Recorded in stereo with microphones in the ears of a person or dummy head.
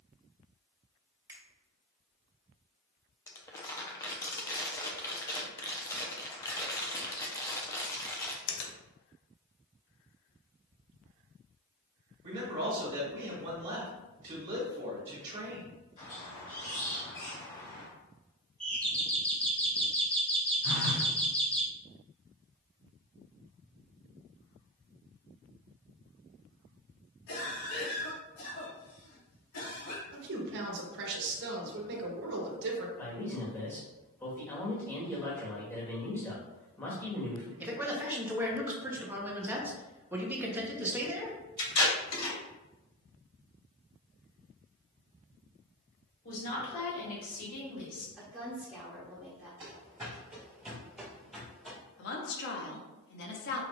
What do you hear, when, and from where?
1.3 s a finger snap: 10° right (ahead or behind), 1.4 m
3.3 s crumpling: 15° left (ahead or behind), 0.8 m
8.5 s a finger snap: 65° left (ahead or behind), 1.1 m
12.2 s a man speaking: 40° right (ahead or behind), 1.5 m
16.0 s a squeak: 40° left (ahead or behind), 1.8 m
18.6 s a doorbell: 5° left (ahead or behind), 1.2 m
20.6 s a phone buzzing: 45° left (ahead or behind), 0.8 m
27.3 s a cough: 75° left (ahead or behind), 1.9 m
30.1 s a woman speaking: 60° right (ahead or behind), 1.1 m
33.0 s a man speaking: 15° left (ahead or behind), 1.3 m
37.6 s a man speaking: 10° right (ahead or behind), 0.8 m
41.6 s tape being pulled: 70° left (ahead or behind), 2.0 m
46.2 s a woman speaking: 50° left (ahead or behind), 1.9 m
48.2 s a woman speaking: 5° right (ahead or behind), 1.2 m
49.6 s running footsteps: 20° right (ahead or behind), 1.1 m; by 51.8 s 5° left (ahead or behind), 1.7 m
52.0 s a woman speaking: 55° left (ahead or behind), 0.9 m